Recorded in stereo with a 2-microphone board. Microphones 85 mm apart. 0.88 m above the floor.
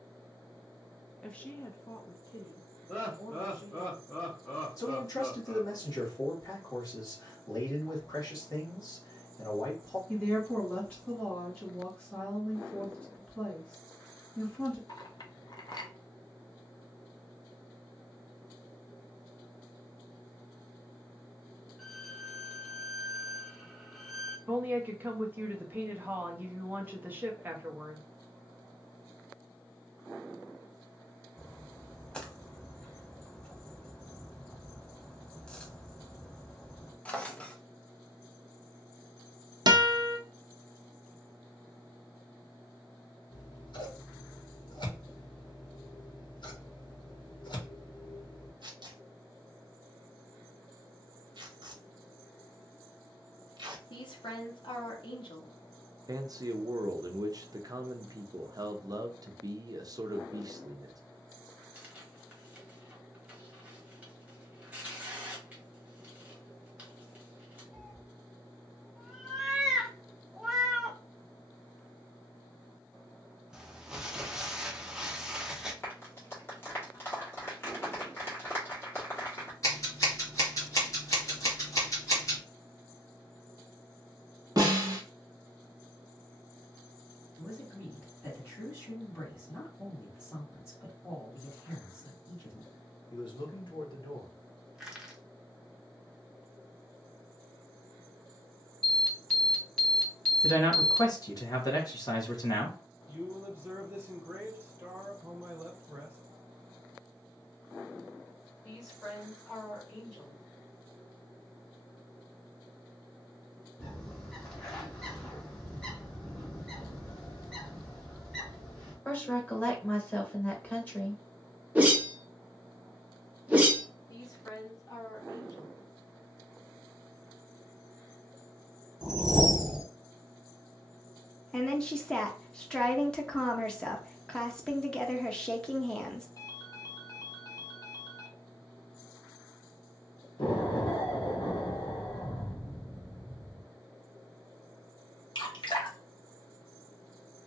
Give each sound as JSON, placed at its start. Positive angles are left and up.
{"t": 1.2, "sound": "a woman speaking", "side_deg": 10, "distance_m": 0.5}
{"t": 2.9, "sound": "laughter", "side_deg": 20, "distance_m": 0.8}
{"t": 4.8, "sound": "a man speaking", "side_deg": 45, "distance_m": 1.4}
{"t": 10.1, "sound": "a woman speaking", "side_deg": 15, "distance_m": 1.9}
{"t": 14.9, "sound": "a clink", "side_deg": 55, "distance_m": 0.5}
{"t": 21.8, "sound": "a violin", "side_deg": 0, "distance_m": 0.6}
{"t": 24.5, "sound": "a woman speaking", "side_deg": -25, "distance_m": 0.6}
{"t": 31.4, "sound": "a splash", "side_deg": 10, "distance_m": 0.7}
{"t": 37.0, "sound": "a drawer", "side_deg": 15, "distance_m": 0.5}
{"t": 39.7, "sound": "a guitar", "side_deg": -55, "distance_m": 0.5}
{"t": 43.3, "sound": "scissors", "side_deg": 65, "distance_m": 1.0}
{"t": 48.6, "sound": "tearing paper", "side_deg": -60, "distance_m": 0.8}
{"t": 53.9, "sound": "a woman speaking", "side_deg": 70, "distance_m": 1.1}
{"t": 56.1, "sound": "a man speaking", "side_deg": -45, "distance_m": 0.5}
{"t": 61.8, "sound": "tearing paper", "side_deg": -15, "distance_m": 1.2}
{"t": 67.7, "sound": "a cat meowing", "side_deg": -5, "distance_m": 0.6}
{"t": 73.5, "sound": "crumpling", "side_deg": -5, "distance_m": 0.6}
{"t": 75.8, "sound": "a clap", "side_deg": 25, "distance_m": 1.5}
{"t": 79.6, "sound": "scissors", "side_deg": 40, "distance_m": 1.4}
{"t": 84.6, "sound": "a snare drum", "side_deg": -45, "distance_m": 1.1}
{"t": 87.4, "sound": "a man speaking", "side_deg": 30, "distance_m": 1.9}
{"t": 93.1, "sound": "a man speaking", "side_deg": 65, "distance_m": 1.2}
{"t": 94.8, "sound": "crushing", "side_deg": -5, "distance_m": 0.7}
{"t": 98.8, "sound": "an alarm", "side_deg": 5, "distance_m": 1.1}
{"t": 100.4, "sound": "a man speaking", "side_deg": 50, "distance_m": 1.1}
{"t": 103.1, "sound": "a man speaking", "side_deg": -25, "distance_m": 1.0}
{"t": 108.6, "sound": "a woman speaking", "side_deg": 20, "distance_m": 1.7}
{"t": 113.8, "sound": "a bird", "side_deg": 10, "distance_m": 1.6}
{"t": 119.0, "sound": "a woman speaking", "side_deg": 20, "distance_m": 1.2}
{"t": 121.8, "sound": "a whoosh", "side_deg": -15, "distance_m": 0.7}
{"t": 124.1, "sound": "a woman speaking", "side_deg": 45, "distance_m": 1.5}
{"t": 129.0, "sound": "a whoosh", "side_deg": -10, "distance_m": 0.6}
{"t": 131.5, "sound": "a woman speaking", "side_deg": 10, "distance_m": 0.6}
{"t": 136.4, "sound": "a ringtone", "side_deg": 40, "distance_m": 0.7}
{"t": 140.4, "sound": "an explosion", "side_deg": 80, "distance_m": 1.4}
{"t": 145.3, "sound": "dripping", "side_deg": 70, "distance_m": 1.0}